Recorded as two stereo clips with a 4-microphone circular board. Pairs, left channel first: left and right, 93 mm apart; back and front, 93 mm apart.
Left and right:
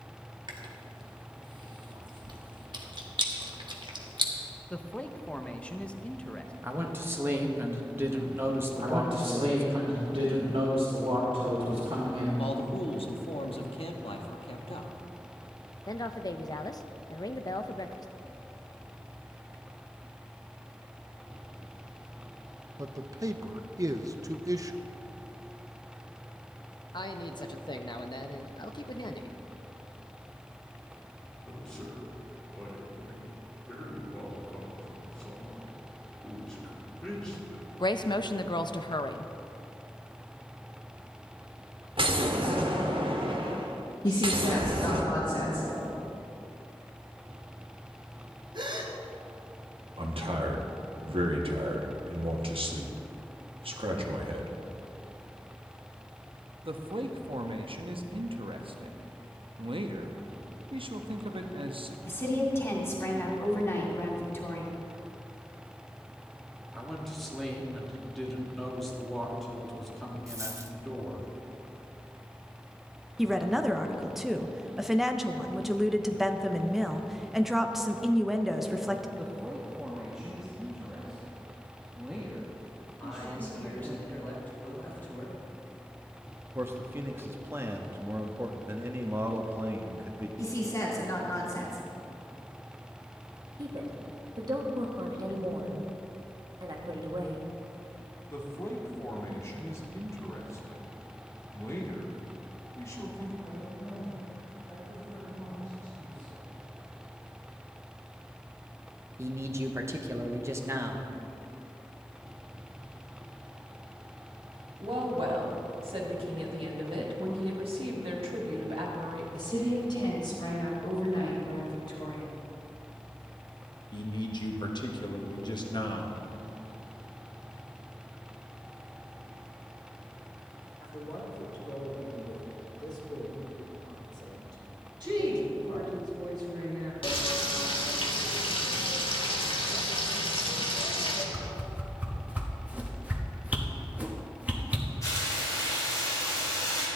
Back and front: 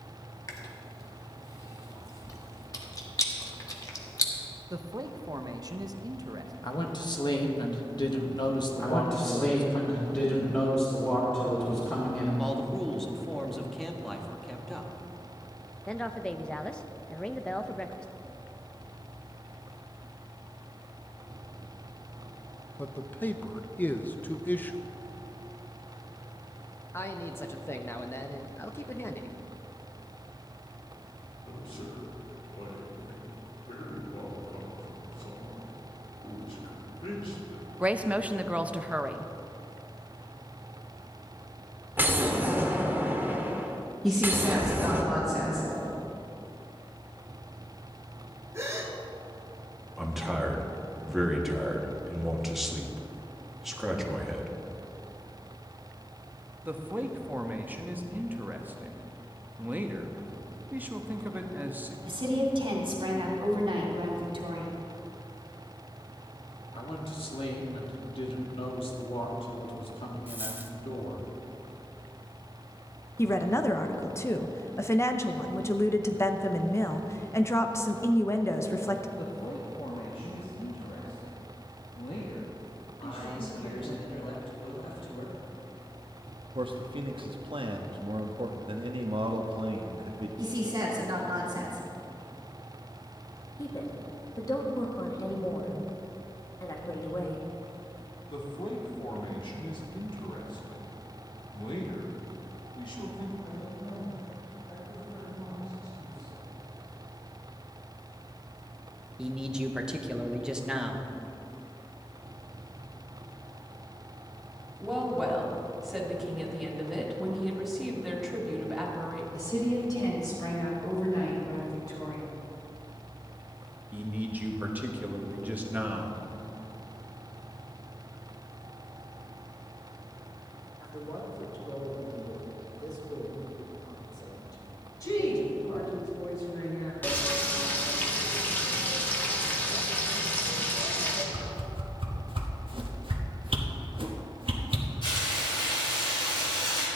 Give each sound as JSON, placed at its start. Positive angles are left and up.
{"t": 0.5, "sound": "chewing", "azimuth_deg": -125, "distance_m": 1.2}
{"t": 4.7, "sound": "a man speaking", "azimuth_deg": 15, "distance_m": 0.6}
{"t": 6.6, "sound": "a man speaking", "azimuth_deg": -150, "distance_m": 1.3}
{"t": 8.8, "sound": "a man speaking", "azimuth_deg": -120, "distance_m": 2.0}
{"t": 12.4, "sound": "a man speaking", "azimuth_deg": 90, "distance_m": 1.2}
{"t": 15.9, "sound": "a woman speaking", "azimuth_deg": 100, "distance_m": 0.5}
{"t": 22.8, "sound": "a man speaking", "azimuth_deg": -120, "distance_m": 0.6}
{"t": 26.9, "sound": "a man speaking", "azimuth_deg": 115, "distance_m": 0.7}
{"t": 31.4, "sound": "a man speaking", "azimuth_deg": 170, "distance_m": 3.0}
{"t": 37.8, "sound": "a woman speaking", "azimuth_deg": 70, "distance_m": 0.5}
{"t": 42.0, "sound": "an explosion", "azimuth_deg": -70, "distance_m": 1.1}
{"t": 44.0, "sound": "a woman speaking", "azimuth_deg": 85, "distance_m": 1.5}
{"t": 48.5, "sound": "a gasp", "azimuth_deg": -60, "distance_m": 2.0}
{"t": 50.0, "sound": "a man speaking", "azimuth_deg": -90, "distance_m": 1.3}
{"t": 56.6, "sound": "a man speaking", "azimuth_deg": -70, "distance_m": 0.9}
{"t": 62.0, "sound": "a woman speaking", "azimuth_deg": 25, "distance_m": 2.0}
{"t": 66.7, "sound": "a man speaking", "azimuth_deg": 175, "distance_m": 2.0}
{"t": 70.3, "sound": "a dropped coin", "azimuth_deg": -60, "distance_m": 0.8}
{"t": 73.2, "sound": "a woman speaking", "azimuth_deg": -175, "distance_m": 0.6}
{"t": 79.2, "sound": "a man speaking", "azimuth_deg": -175, "distance_m": 1.3}
{"t": 83.0, "sound": "a man speaking", "azimuth_deg": 160, "distance_m": 3.5}
{"t": 86.5, "sound": "a man speaking", "azimuth_deg": -25, "distance_m": 1.0}
{"t": 90.4, "sound": "a woman speaking", "azimuth_deg": 35, "distance_m": 1.9}
{"t": 93.6, "sound": "a woman speaking", "azimuth_deg": -130, "distance_m": 1.5}
{"t": 98.3, "sound": "a man speaking", "azimuth_deg": 150, "distance_m": 2.0}
{"t": 103.4, "sound": "a woman speaking", "azimuth_deg": 150, "distance_m": 3.5}
{"t": 109.2, "sound": "a man speaking", "azimuth_deg": -75, "distance_m": 0.9}
{"t": 114.8, "sound": "a woman speaking", "azimuth_deg": -90, "distance_m": 2.0}
{"t": 119.3, "sound": "a woman speaking", "azimuth_deg": 130, "distance_m": 3.5}
{"t": 123.9, "sound": "a man speaking", "azimuth_deg": 65, "distance_m": 1.3}
{"t": 130.8, "sound": "a man speaking", "azimuth_deg": 130, "distance_m": 2.5}
{"t": 135.0, "sound": "a woman speaking", "azimuth_deg": -130, "distance_m": 4.5}
{"t": 137.0, "sound": "frying", "azimuth_deg": 110, "distance_m": 1.5}
{"t": 141.3, "sound": "a whoosh", "azimuth_deg": -20, "distance_m": 1.1}
{"t": 145.0, "sound": "frying", "azimuth_deg": 145, "distance_m": 3.5}